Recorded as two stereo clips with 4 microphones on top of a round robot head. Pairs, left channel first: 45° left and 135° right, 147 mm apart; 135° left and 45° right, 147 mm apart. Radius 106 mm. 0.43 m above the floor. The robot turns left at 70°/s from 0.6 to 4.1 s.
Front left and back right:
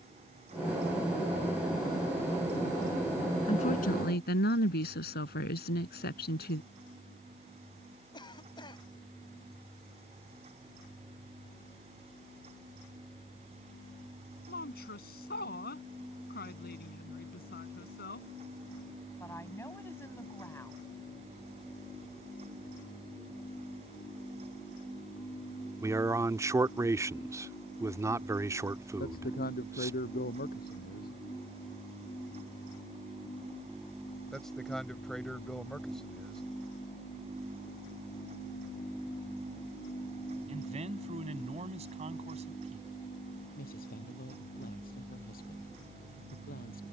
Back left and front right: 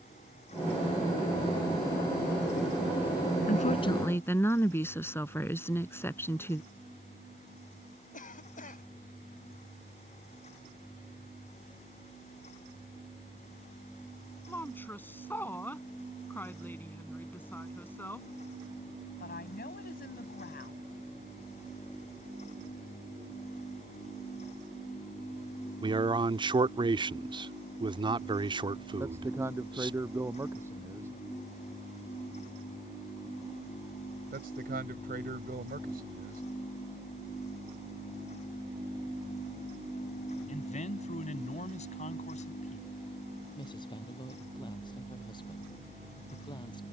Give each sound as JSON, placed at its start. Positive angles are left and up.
{"t": 3.5, "sound": "a woman speaking", "azimuth_deg": 105}
{"t": 8.1, "sound": "a cough", "azimuth_deg": 105}
{"t": 14.5, "sound": "a woman speaking", "azimuth_deg": 55}
{"t": 19.2, "sound": "a woman speaking", "azimuth_deg": 120}
{"t": 25.8, "sound": "a man speaking", "azimuth_deg": -75}
{"t": 29.0, "sound": "a man speaking", "azimuth_deg": 25}
{"t": 34.3, "sound": "a man speaking", "azimuth_deg": -40}
{"t": 40.5, "sound": "a man speaking", "azimuth_deg": 180}
{"t": 43.6, "sound": "a woman speaking", "azimuth_deg": 75}